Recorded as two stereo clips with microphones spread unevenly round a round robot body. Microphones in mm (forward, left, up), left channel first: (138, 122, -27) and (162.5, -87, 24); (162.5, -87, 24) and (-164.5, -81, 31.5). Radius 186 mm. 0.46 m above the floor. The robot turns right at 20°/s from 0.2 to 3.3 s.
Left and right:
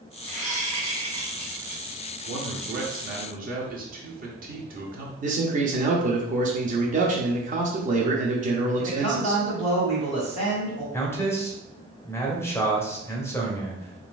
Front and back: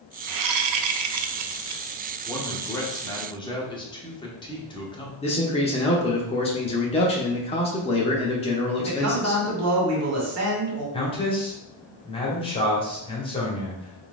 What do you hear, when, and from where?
0.3 s a whoosh: 175° right, 0.5 m; by 1.8 s 145° right, 0.5 m
2.2 s a man speaking: 80° right, 1.0 m; by 5.1 s 60° right, 1.0 m
5.2 s a man speaking: 45° right, 0.7 m
8.8 s a man speaking: 155° right, 1.5 m
10.9 s a man speaking: 55° left, 1.0 m